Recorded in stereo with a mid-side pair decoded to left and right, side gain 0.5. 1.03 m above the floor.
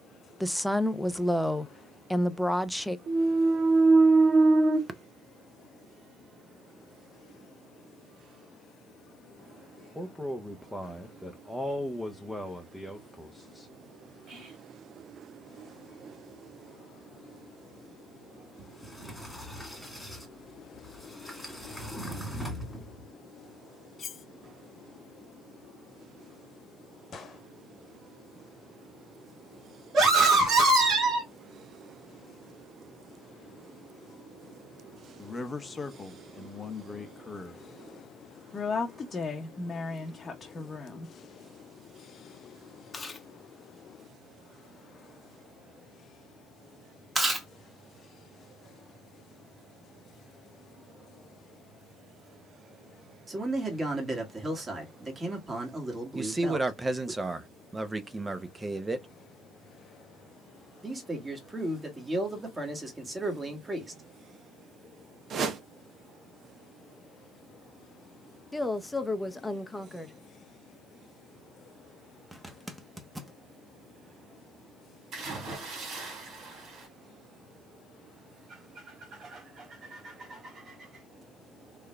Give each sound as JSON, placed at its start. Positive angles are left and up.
{"t": 0.4, "sound": "a woman speaking", "azimuth_deg": 0, "distance_m": 0.5}
{"t": 3.1, "sound": "a clunk", "azimuth_deg": -55, "distance_m": 1.1}
{"t": 4.9, "sound": "tapping", "azimuth_deg": -30, "distance_m": 0.6}
{"t": 9.9, "sound": "a man speaking", "azimuth_deg": -5, "distance_m": 0.7}
{"t": 14.3, "sound": "whispering", "azimuth_deg": -60, "distance_m": 2.5}
{"t": 18.6, "sound": "a sliding door", "azimuth_deg": 0, "distance_m": 2.0}
{"t": 24.0, "sound": "cutlery clinking", "azimuth_deg": 45, "distance_m": 0.6}
{"t": 27.1, "sound": "a gunshot", "azimuth_deg": 45, "distance_m": 1.1}
{"t": 29.9, "sound": "a scream", "azimuth_deg": -50, "distance_m": 2.0}
{"t": 35.2, "sound": "a man speaking", "azimuth_deg": 25, "distance_m": 0.8}
{"t": 38.5, "sound": "a woman speaking", "azimuth_deg": 30, "distance_m": 0.9}
{"t": 42.9, "sound": "chewing", "azimuth_deg": 20, "distance_m": 0.9}
{"t": 47.1, "sound": "chewing", "azimuth_deg": -20, "distance_m": 1.5}
{"t": 53.3, "sound": "a man speaking", "azimuth_deg": -30, "distance_m": 1.9}
{"t": 56.1, "sound": "a man speaking", "azimuth_deg": -20, "distance_m": 0.8}
{"t": 60.8, "sound": "a man speaking", "azimuth_deg": -25, "distance_m": 1.9}
{"t": 65.3, "sound": "a whoosh", "azimuth_deg": -55, "distance_m": 0.8}
{"t": 68.5, "sound": "a woman speaking", "azimuth_deg": 10, "distance_m": 0.7}
{"t": 72.3, "sound": "a zipper", "azimuth_deg": -15, "distance_m": 1.0}
{"t": 75.1, "sound": "a splash", "azimuth_deg": -65, "distance_m": 2.5}
{"t": 78.5, "sound": "a squeak", "azimuth_deg": -50, "distance_m": 2.0}